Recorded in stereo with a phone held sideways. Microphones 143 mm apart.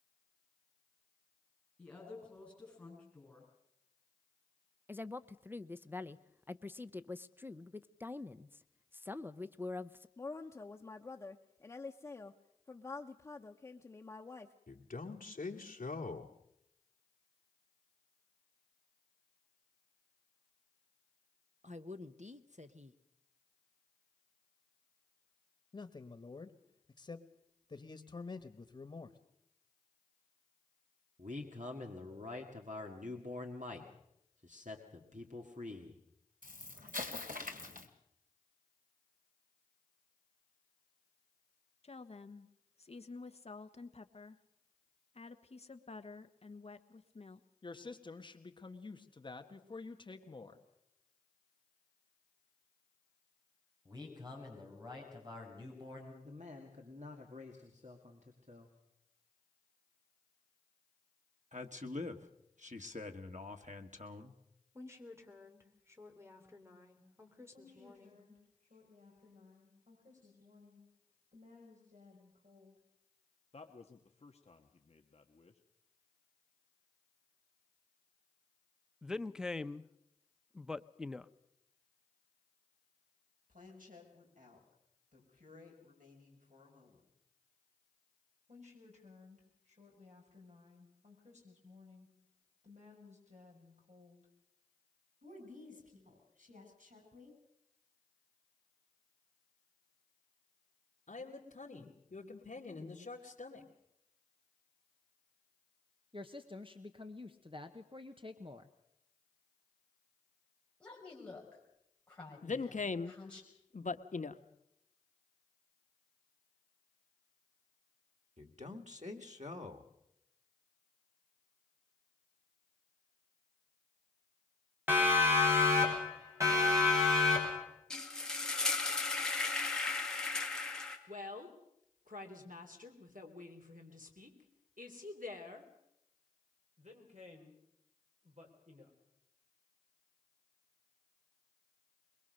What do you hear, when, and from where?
1.8 s a woman speaking: 5° left (ahead or behind), 9.5 m
4.9 s a woman speaking: 15° right (ahead or behind), 0.6 m
10.2 s a woman speaking: 20° left (ahead or behind), 0.8 m
14.7 s a man speaking: 85° left, 2 m
21.6 s a woman speaking: 55° right (ahead or behind), 1.0 m
25.7 s a man speaking: 40° left (ahead or behind), 1.1 m
31.2 s a man speaking: 60° right (ahead or behind), 1.9 m
36.4 s an explosion: 75° right (ahead or behind), 2 m
41.8 s a woman speaking: 45° left (ahead or behind), 1.2 m
47.6 s a woman speaking: 35° left (ahead or behind), 1.6 m
53.9 s a man speaking: 30° right (ahead or behind), 6 m
56.2 s a man speaking: 55° right (ahead or behind), 2.5 m
61.5 s a man speaking: 60° right (ahead or behind), 1.6 m
64.8 s a woman speaking: 20° right (ahead or behind), 3 m
67.5 s a woman speaking: 60° right (ahead or behind), 6 m
73.5 s a man speaking: 50° left (ahead or behind), 1.2 m
79.0 s a man speaking: 5° right (ahead or behind), 0.6 m
83.5 s a woman speaking: 70° right (ahead or behind), 6.5 m
88.5 s a woman speaking: 55° right (ahead or behind), 6.5 m
95.2 s a woman speaking: 75° right (ahead or behind), 7 m
101.1 s a man speaking: 60° left (ahead or behind), 2.5 m
106.1 s a woman speaking: 40° right (ahead or behind), 0.9 m
110.8 s a woman speaking: 10° left (ahead or behind), 5.5 m
112.4 s a man speaking: 60° left (ahead or behind), 1.0 m
118.4 s a man speaking: 55° right (ahead or behind), 1.8 m
124.9 s a siren: 15° right (ahead or behind), 4.5 m; by 127.6 s 25° right (ahead or behind), 7.5 m
127.9 s frying: 5° left (ahead or behind), 2 m
131.1 s a woman speaking: 75° right (ahead or behind), 3.5 m
136.8 s a man speaking: 55° right (ahead or behind), 4.5 m